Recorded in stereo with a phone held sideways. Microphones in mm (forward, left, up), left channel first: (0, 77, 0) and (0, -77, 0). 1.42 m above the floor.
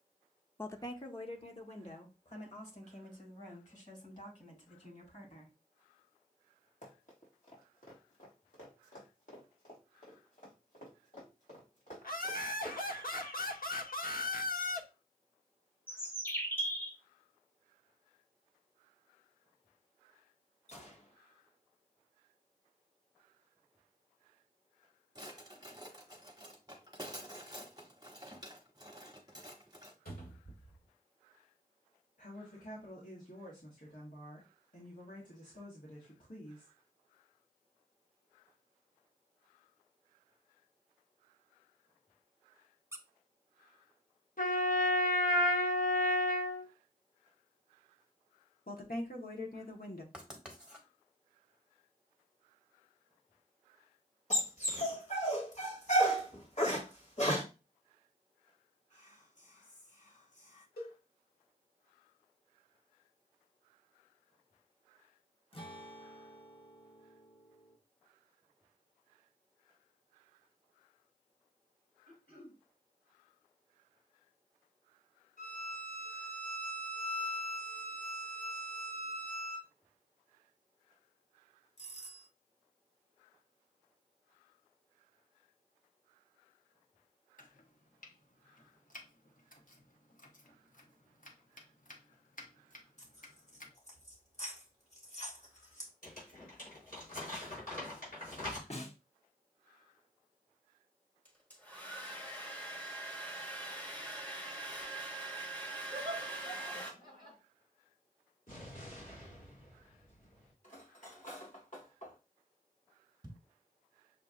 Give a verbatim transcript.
While the banker loitered near the window, Clement Austin came into the room to show some document to the junior partner. However, the capital is yours, Mister Dunbar, and you've a right to dispose of it as you please. While the banker loitered near the window.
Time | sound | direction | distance
0.6 | a woman speaking | 15° left (ahead or behind) | 0.5 m
6.8 | running footsteps | 55° left (ahead or behind) | 2.5 m
12.0 | laughter | 70° left (ahead or behind) | 1.0 m
15.9 | a bird | 15° left (ahead or behind) | 0.8 m
20.7 | a gunshot | 45° left (ahead or behind) | 1.0 m
25.1 | a drawer | 25° right (ahead or behind) | 1.0 m
30.1 | a cupboard door | 75° left (ahead or behind) | 3.5 m
32.2 | a woman speaking | 65° left (ahead or behind) | 1.4 m
42.9 | a squeak | 20° right (ahead or behind) | 0.5 m
44.4 | a trumpet | 60° left (ahead or behind) | 0.8 m
48.7 | a woman speaking | 75° left (ahead or behind) | 1.0 m
50.1 | writing | 5° right (ahead or behind) | 1.2 m
54.3 | a dog barking | 50° left (ahead or behind) | 1.7 m
58.9 | whispering | 55° left (ahead or behind) | 1.2 m
60.8 | a cowbell | 80° left | 1.6 m
65.5 | a guitar | 35° left (ahead or behind) | 0.8 m
72.1 | throat clearing | 80° left | 2.0 m
75.4 | a violin | 65° left (ahead or behind) | 2 m
81.8 | a doorbell | 50° left (ahead or behind) | 1.2 m
87.4 | chopping | 60° left (ahead or behind) | 0.9 m
93.0 | tearing paper | 50° left (ahead or behind) | 1.9 m
96.0 | crumpling | 65° left (ahead or behind) | 4 m
98.7 | a snare drum | 45° left (ahead or behind) | 1.2 m
101.2 | a hair dryer | 10° left (ahead or behind) | 1.0 m
105.9 | laughter | 60° left (ahead or behind) | 4 m
108.5 | an explosion | 60° left (ahead or behind) | 2.5 m
110.6 | cutlery clinking | 55° left (ahead or behind) | 2 m
113.2 | a thud | 25° right (ahead or behind) | 1.0 m